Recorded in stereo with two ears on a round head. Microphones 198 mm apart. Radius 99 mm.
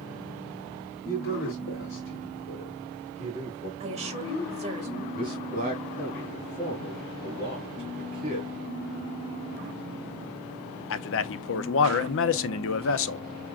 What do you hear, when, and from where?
1.1 s a man speaking: 65° left (ahead or behind), 2 m; by 3.7 s 15° left (ahead or behind), 2.5 m
3.8 s a woman speaking: 30° right (ahead or behind), 1.7 m
5.1 s a man speaking: 25° right (ahead or behind), 3.5 m
10.9 s a man speaking: 60° left (ahead or behind), 0.5 m